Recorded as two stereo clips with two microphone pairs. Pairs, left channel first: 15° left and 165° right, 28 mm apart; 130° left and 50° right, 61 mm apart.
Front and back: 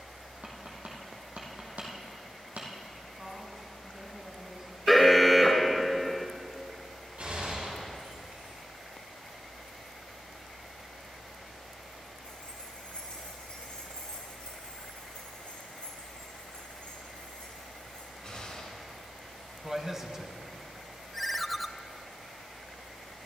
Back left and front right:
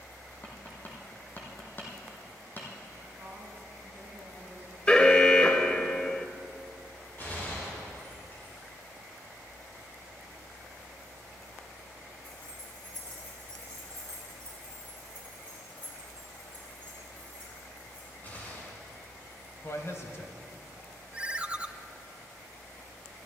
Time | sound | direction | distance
0.4 | tapping | 175° right | 2.5 m
3.2 | a woman speaking | 95° right | 2.5 m
4.9 | an alarm | 110° left | 0.7 m
7.2 | a gunshot | 175° right | 5.5 m
12.2 | keys jangling | 65° left | 6 m
18.2 | a gunshot | 70° left | 2.5 m
19.6 | a man speaking | 135° left | 1.3 m
21.1 | a ringtone | 80° right | 0.5 m